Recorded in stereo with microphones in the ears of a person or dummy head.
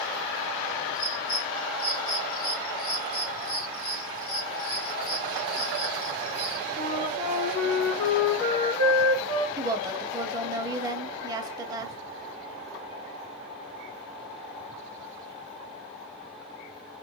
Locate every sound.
0.9 s a bird: 40° left (ahead or behind), 1.2 m
6.8 s a flute: 30° left (ahead or behind), 2 m
9.6 s a woman speaking: 20° right (ahead or behind), 0.8 m